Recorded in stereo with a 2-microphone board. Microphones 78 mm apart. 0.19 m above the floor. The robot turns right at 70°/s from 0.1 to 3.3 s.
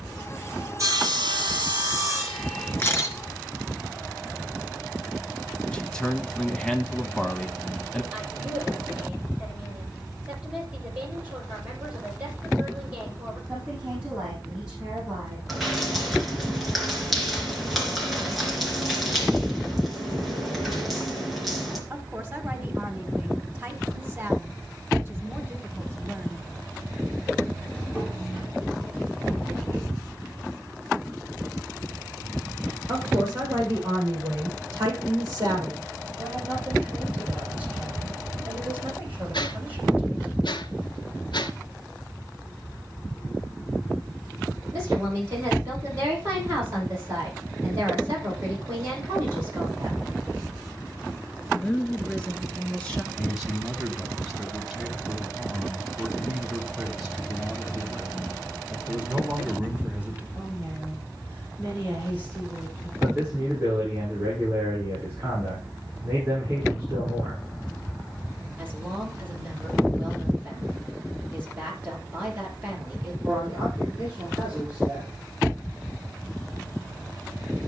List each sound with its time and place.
0.8 s sawing: 135° right, 3.5 m; by 2.7 s straight ahead, 3.5 m
2.8 s a camera shutter: 25° left (ahead or behind), 2.5 m; by 3.2 s 45° left (ahead or behind), 2.5 m
5.7 s a man speaking: 10° left (ahead or behind), 1.3 m
8.1 s a woman speaking: 20° right (ahead or behind), 6.5 m
13.5 s a woman speaking: 25° right (ahead or behind), 6.5 m
15.5 s dripping: centre (ahead or behind), 3.5 m
21.9 s a woman speaking: 20° right (ahead or behind), 1.3 m
27.7 s a drawer: 20° right (ahead or behind), 6.5 m
32.9 s a woman speaking: 35° right (ahead or behind), 6 m
36.2 s a woman speaking: 25° right (ahead or behind), 7.5 m
39.3 s a whoosh: 75° left (ahead or behind), 0.9 m
44.7 s a woman speaking: 35° right (ahead or behind), 9.5 m
51.5 s a woman speaking: 15° left (ahead or behind), 2.5 m
53.1 s a man speaking: 5° right (ahead or behind), 1.0 m
58.9 s a man speaking: 20° right (ahead or behind), 1.3 m
60.4 s a woman speaking: 30° right (ahead or behind), 5 m
63.0 s a man speaking: 30° right (ahead or behind), 8.5 m
68.6 s a woman speaking: 25° right (ahead or behind), 6 m
73.2 s a man speaking: 25° right (ahead or behind), 8 m